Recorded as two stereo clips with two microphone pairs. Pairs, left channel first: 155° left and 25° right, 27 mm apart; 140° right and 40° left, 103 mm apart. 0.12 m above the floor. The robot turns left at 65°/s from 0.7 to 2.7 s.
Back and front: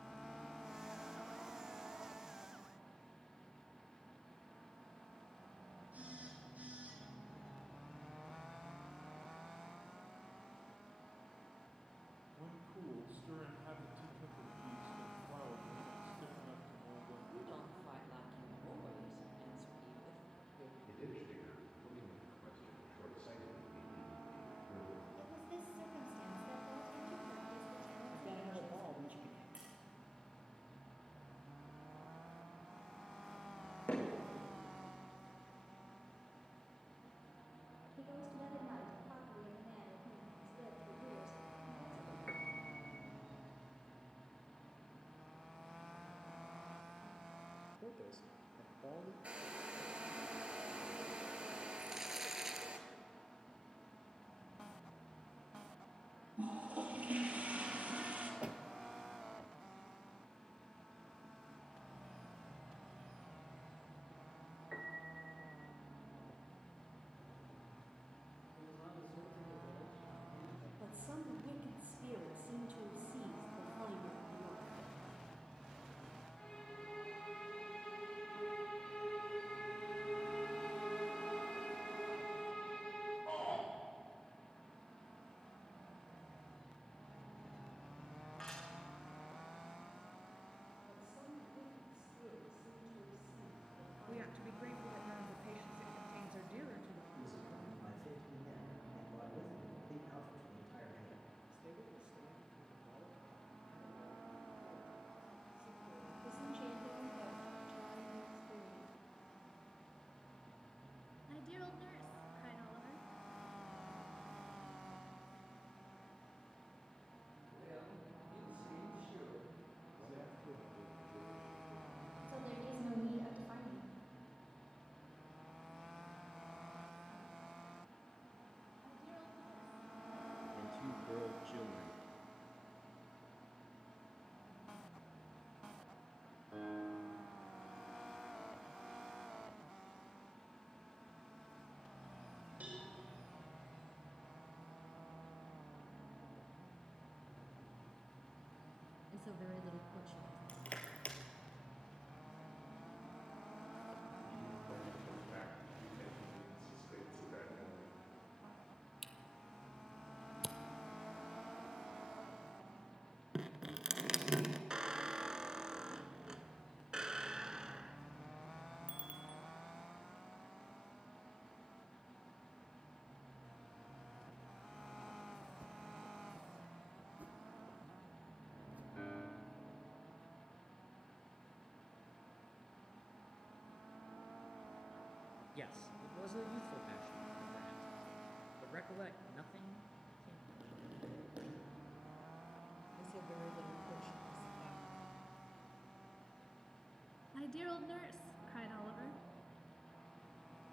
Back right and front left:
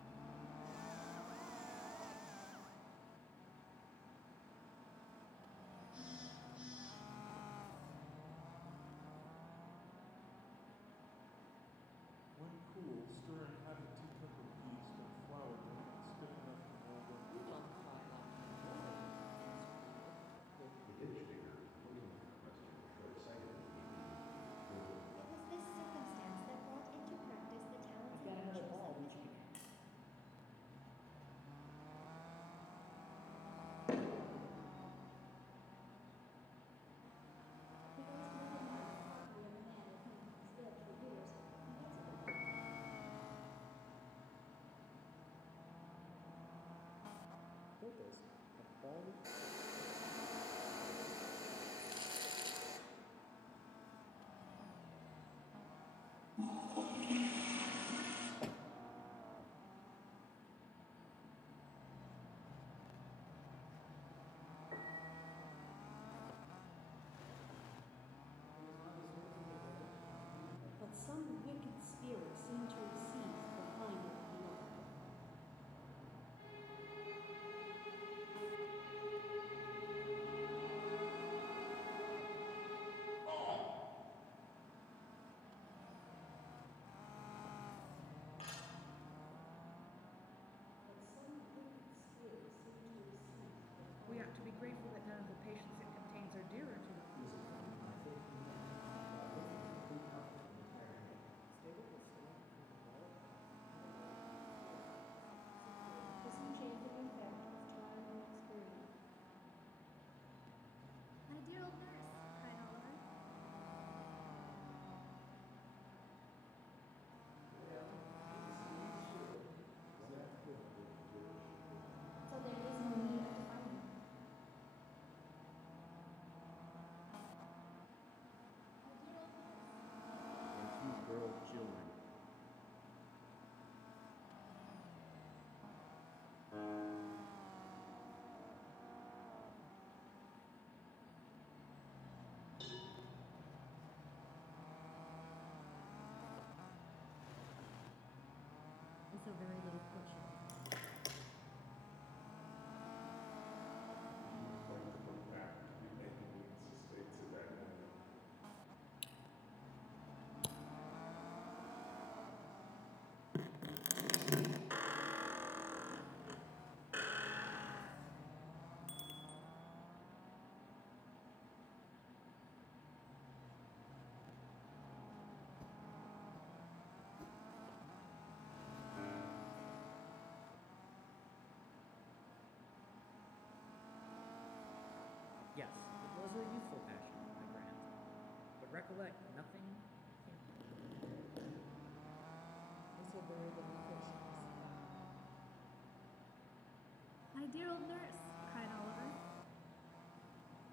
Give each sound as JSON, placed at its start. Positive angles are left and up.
{"t": 5.9, "sound": "a phone buzzing", "azimuth_deg": -40, "distance_m": 4.0}
{"t": 12.4, "sound": "a man speaking", "azimuth_deg": -20, "distance_m": 3.5}
{"t": 17.3, "sound": "a woman speaking", "azimuth_deg": -105, "distance_m": 3.5}
{"t": 20.9, "sound": "a man speaking", "azimuth_deg": -175, "distance_m": 10.0}
{"t": 25.2, "sound": "a woman speaking", "azimuth_deg": -60, "distance_m": 3.0}
{"t": 28.1, "sound": "a man speaking", "azimuth_deg": -25, "distance_m": 3.5}
{"t": 29.6, "sound": "tapping", "azimuth_deg": -60, "distance_m": 5.0}
{"t": 33.9, "sound": "hammering", "azimuth_deg": 160, "distance_m": 6.5}
{"t": 38.0, "sound": "a woman speaking", "azimuth_deg": 5, "distance_m": 4.0}
{"t": 42.3, "sound": "a piano", "azimuth_deg": 110, "distance_m": 0.8}
{"t": 47.8, "sound": "a man speaking", "azimuth_deg": 100, "distance_m": 2.0}
{"t": 49.2, "sound": "a hair dryer", "azimuth_deg": -5, "distance_m": 2.5}
{"t": 51.8, "sound": "crumpling", "azimuth_deg": 45, "distance_m": 0.9}
{"t": 56.4, "sound": "a toilet flushing", "azimuth_deg": -30, "distance_m": 2.5}
{"t": 58.4, "sound": "a door slam", "azimuth_deg": -60, "distance_m": 1.5}
{"t": 64.7, "sound": "a piano", "azimuth_deg": 65, "distance_m": 1.1}
{"t": 68.6, "sound": "a man speaking", "azimuth_deg": 180, "distance_m": 7.5}
{"t": 70.8, "sound": "a woman speaking", "azimuth_deg": -40, "distance_m": 3.5}
{"t": 76.4, "sound": "a violin", "azimuth_deg": -150, "distance_m": 7.5}
{"t": 83.3, "sound": "a shout", "azimuth_deg": -165, "distance_m": 9.0}
{"t": 88.4, "sound": "dishes clattering", "azimuth_deg": -135, "distance_m": 6.0}
{"t": 90.9, "sound": "a woman speaking", "azimuth_deg": 30, "distance_m": 4.5}
{"t": 94.1, "sound": "a woman speaking", "azimuth_deg": -35, "distance_m": 2.5}
{"t": 97.1, "sound": "a man speaking", "azimuth_deg": -120, "distance_m": 7.0}
{"t": 101.5, "sound": "a man speaking", "azimuth_deg": -75, "distance_m": 3.5}
{"t": 106.2, "sound": "a woman speaking", "azimuth_deg": -80, "distance_m": 3.0}
{"t": 111.3, "sound": "a woman speaking", "azimuth_deg": -175, "distance_m": 1.5}
{"t": 117.5, "sound": "a woman speaking", "azimuth_deg": -10, "distance_m": 8.5}
{"t": 120.0, "sound": "a man speaking", "azimuth_deg": 25, "distance_m": 3.0}
{"t": 122.3, "sound": "a woman speaking", "azimuth_deg": -35, "distance_m": 5.0}
{"t": 128.8, "sound": "a woman speaking", "azimuth_deg": -95, "distance_m": 4.0}
{"t": 130.5, "sound": "a man speaking", "azimuth_deg": 65, "distance_m": 1.1}
{"t": 136.5, "sound": "a piano", "azimuth_deg": -75, "distance_m": 4.0}
{"t": 142.6, "sound": "a cowbell", "azimuth_deg": -5, "distance_m": 8.5}
{"t": 149.1, "sound": "a woman speaking", "azimuth_deg": -10, "distance_m": 1.1}
{"t": 150.5, "sound": "crushing", "azimuth_deg": 175, "distance_m": 2.5}
{"t": 154.2, "sound": "a man speaking", "azimuth_deg": -150, "distance_m": 9.0}
{"t": 159.0, "sound": "a camera shutter", "azimuth_deg": -120, "distance_m": 1.0}
{"t": 163.3, "sound": "dripping", "azimuth_deg": 15, "distance_m": 0.9}
{"t": 164.7, "sound": "a squeak", "azimuth_deg": -5, "distance_m": 0.5}
{"t": 168.9, "sound": "a bicycle bell", "azimuth_deg": -60, "distance_m": 2.0}
{"t": 175.6, "sound": "a whoosh", "azimuth_deg": -40, "distance_m": 1.0}
{"t": 179.0, "sound": "a piano", "azimuth_deg": 110, "distance_m": 1.7}
{"t": 185.6, "sound": "a man speaking", "azimuth_deg": 100, "distance_m": 1.5}
{"t": 190.5, "sound": "tapping", "azimuth_deg": -65, "distance_m": 5.0}
{"t": 193.0, "sound": "a woman speaking", "azimuth_deg": 85, "distance_m": 2.5}
{"t": 197.3, "sound": "a woman speaking", "azimuth_deg": -170, "distance_m": 1.1}